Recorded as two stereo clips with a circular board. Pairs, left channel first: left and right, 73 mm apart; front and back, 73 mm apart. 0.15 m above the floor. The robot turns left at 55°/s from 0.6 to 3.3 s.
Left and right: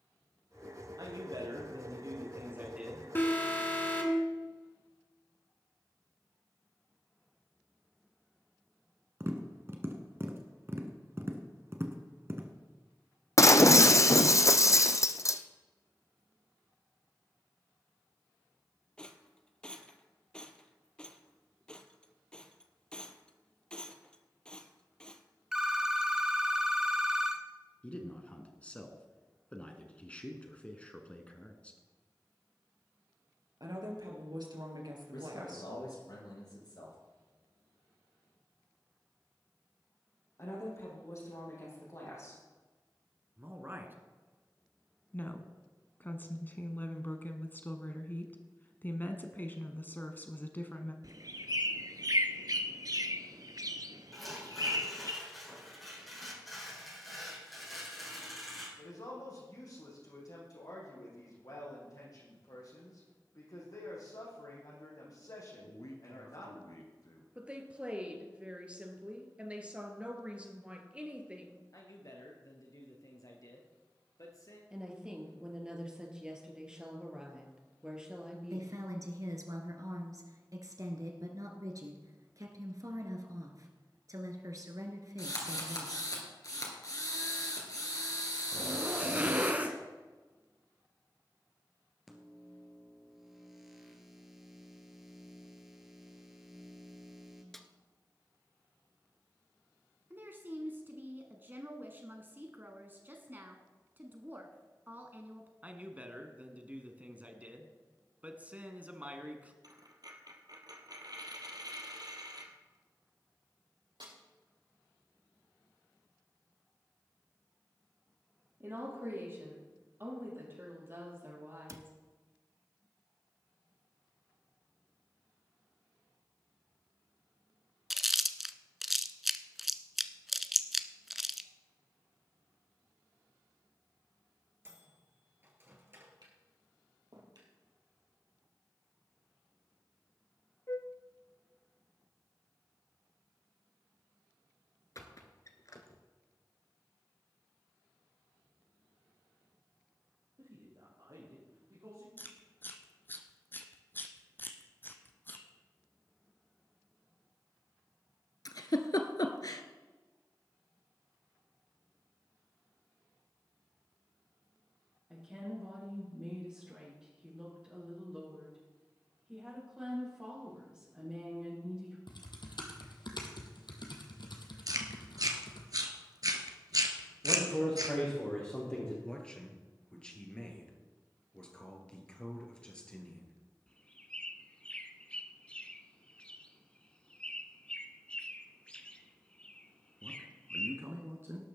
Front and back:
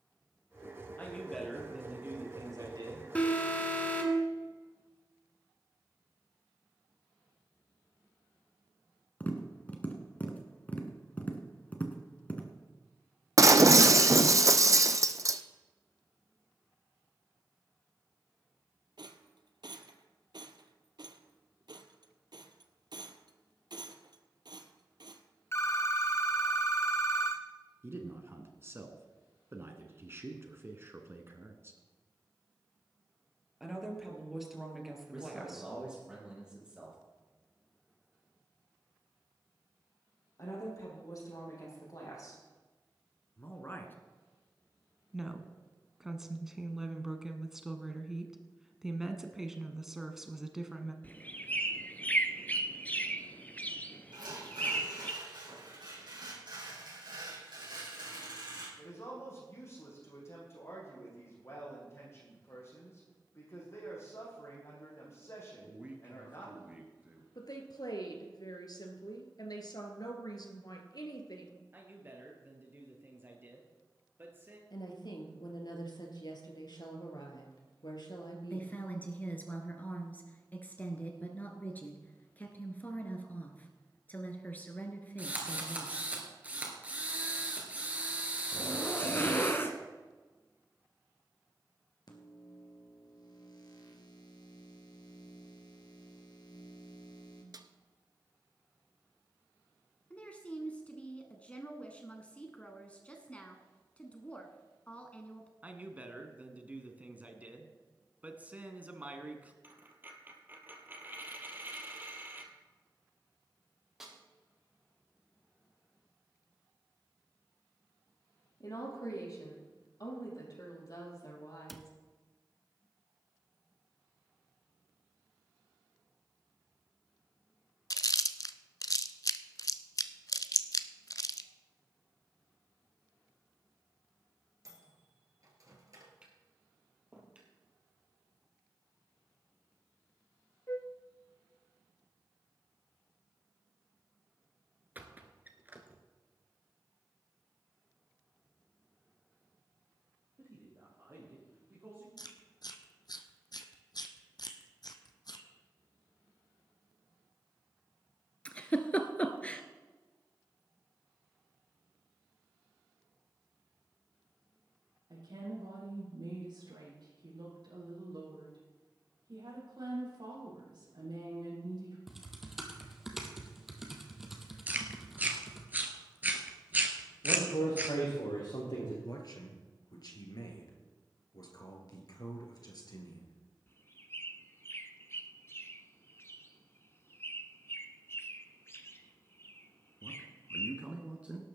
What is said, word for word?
I knew better than to do the things I did. He did not hunt himself, but neither did he shoot or fish or play cards. Another pebble was thrown against the glass. Risk is always friendliness itself. Another pebble was thrown against the glass. I'm all right. No. Konstantin Levin broke in with still greater heat. The emancipation of the serfs was a different method. It is almost useless to attempt to argue with these well-intentioned persons because they are suffering under an obsession we and are not. But they played very simply, and they saw no reason why anything. I knew better than to do the things I did, but said. And I think when another such yesterday shall have arrived, where shall I be? They fell into his while her arms, extended but not rigid, kept him far enough off to let her surrendered face go away. General wish among seed growers just now to dwarf all annual. I knew better than to do the things I did, but sin is a miry. In all creation, only the turtle doves are wise. Cannavani made a strike. He looked a little lowered. He had a clan of followers, a man and needy. What George prayed for is something that election, which he made, was called the Code of Justinian. What? Are you coming, Watson?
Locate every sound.
1.0 s a man speaking: 60° right, 4 m; by 3.0 s 175° right, 4 m
3.1 s an alarm: 55° left, 2 m; by 4.2 s 50° left, 2 m
9.2 s tapping: 60° right, 1.6 m
13.4 s breaking glass: 135° left, 0.7 m
19.0 s a rattle: 165° left, 1.0 m
25.5 s a phone ringing: 15° right, 1.0 m
27.8 s a man speaking: 150° left, 1.7 m
33.6 s a woman speaking: 95° right, 3.5 m
35.1 s a man speaking: 100° left, 5.5 m
40.4 s a woman speaking: 40° left, 6.5 m
43.4 s a man speaking: 45° right, 1.6 m
45.1 s a woman speaking: 105° left, 1.2 m
51.0 s a bird: 65° right, 0.8 m
54.1 s tearing paper: straight behind, 5.5 m
58.8 s a man speaking: 55° left, 6 m
65.6 s a man speaking: 115° left, 3 m
67.3 s a woman speaking: 20° right, 2.5 m
71.7 s a man speaking: 120° left, 3 m
74.7 s a woman speaking: 10° right, 3 m
78.5 s a woman speaking: 65° right, 1.8 m
85.2 s a drill: 115° left, 3 m
88.5 s a zipper: 40° right, 1.3 m
92.1 s a microwave: 5° right, 2.5 m
97.5 s a snare drum: 175° left, 0.9 m
100.1 s a woman speaking: 60° right, 1.1 m
105.6 s a man speaking: 135° right, 1.4 m
109.6 s a dropped coin: 120° right, 1.8 m
114.0 s a snare drum: 95° right, 5 m
118.6 s a woman speaking: 35° right, 5.5 m
121.7 s a cupboard door: 90° right, 0.8 m
127.9 s chewing: 5° right, 0.6 m
134.7 s a microwave: 145° right, 2.5 m
136.2 s tapping: 105° right, 3 m
140.7 s a flute: 50° left, 0.7 m
144.9 s a squeak: 120° left, 1.5 m
150.4 s a man speaking: 130° right, 4 m
152.2 s chewing: 25° left, 1.0 m
158.4 s a giggle: 70° left, 1.0 m
165.1 s a woman speaking: 170° right, 5.5 m
172.1 s typing on a keyboard: 95° left, 1.8 m
174.7 s chewing: 115° right, 1.5 m
177.2 s a man speaking: 25° left, 4.5 m
179.0 s a man speaking: 15° left, 3 m
183.7 s a bird: 25° left, 0.9 m
190.0 s a man speaking: 120° right, 1.4 m